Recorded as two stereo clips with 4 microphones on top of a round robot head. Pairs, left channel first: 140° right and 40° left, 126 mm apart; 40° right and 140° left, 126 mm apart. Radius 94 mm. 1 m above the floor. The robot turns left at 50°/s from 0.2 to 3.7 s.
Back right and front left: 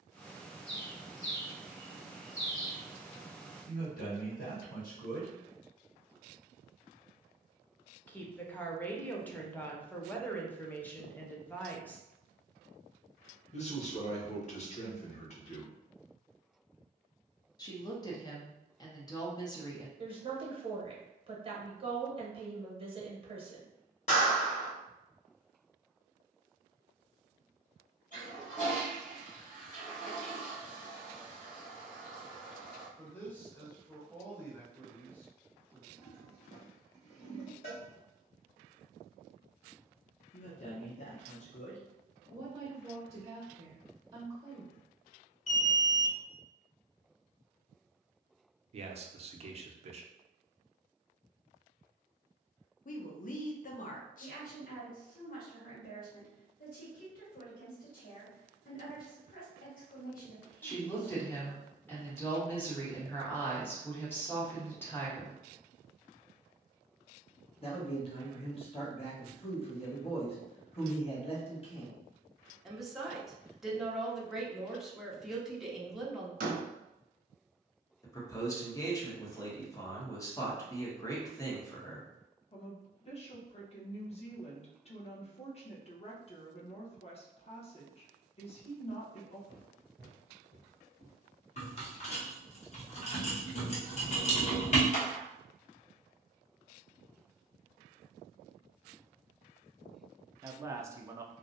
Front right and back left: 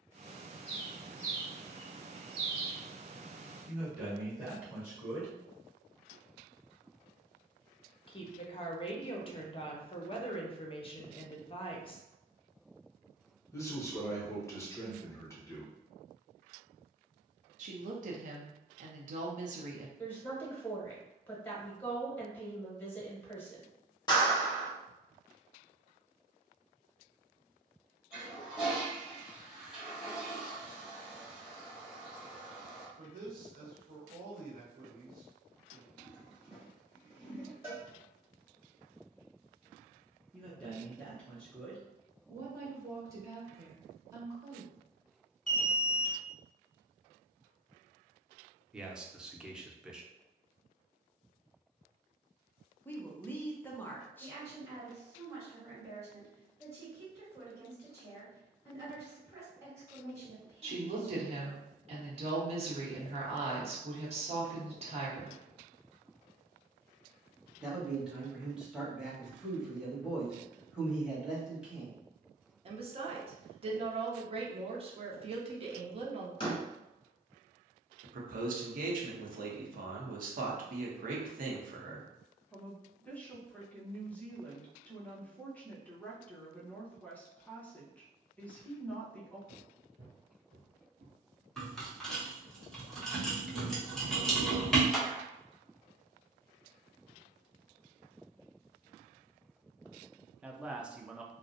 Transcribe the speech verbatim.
You have done me that much good. Keep the car radio turned on for weather information and advice. This was what I hoped to strengthen her to do. She looked at him, and the dull misery. There's nothing for it, but that we go and pay him a visit in person. For this, as for all the activities, you have done me that much good. One might have walked about here, unclothed. He asked the sagacious bishop. We will lead the march. The action added so much to her embarrassment that she kicked her foot against a chair and uttered a suppressed exclamation of pain. She looked at him, and the dull misery in her eyes would have softened a tiger. That would be in time for him to start back with food for the other boys, whom he had left in camp. And besides, did not all the great lords swear fealty to England on... The proposed engagement with Lady Fawn was thought to be a great thing for her. From a bishopric in New Zealand to an unfortunate director of a Northwest Passage, is he not the ultimate? At last he went up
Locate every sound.
0.7 s a bird: 85° right, 0.8 m; by 2.8 s 165° left, 0.8 m
3.7 s a man speaking: 145° right, 1.5 m
8.1 s a woman speaking: 65° right, 0.6 m
13.5 s a man speaking: 110° right, 0.9 m
17.6 s a woman speaking: 160° left, 0.6 m
20.0 s a woman speaking: 30° left, 0.9 m
24.1 s a clap: 100° right, 1.0 m
28.1 s a toilet flushing: 140° right, 1.5 m
33.0 s a man speaking: 145° left, 1.0 m
36.0 s a toilet flushing: 10° left, 0.9 m
37.6 s a cowbell: 150° right, 1.4 m
40.3 s a man speaking: 125° right, 0.6 m
42.3 s a woman speaking: 85° left, 0.8 m
45.5 s an alarm: 125° right, 0.8 m
48.7 s a man speaking: 55° left, 0.6 m
52.9 s a woman speaking: 120° right, 0.5 m
54.2 s a woman speaking: 150° right, 1.4 m
60.6 s a woman speaking: 150° left, 1.1 m
67.6 s a man speaking: 140° right, 1.0 m
72.7 s a woman speaking: 130° left, 0.7 m
76.4 s a door slam: 15° left, 0.6 m
78.0 s a man speaking: 155° left, 0.8 m
82.5 s a woman speaking: 120° right, 0.8 m
89.5 s footsteps: 90° left, 1.1 m; by 91.1 s straight behind, 1.4 m
91.6 s a rattle: 125° right, 0.9 m
94.9 s a clap: 130° right, 0.7 m
100.4 s a man speaking: 70° left, 0.5 m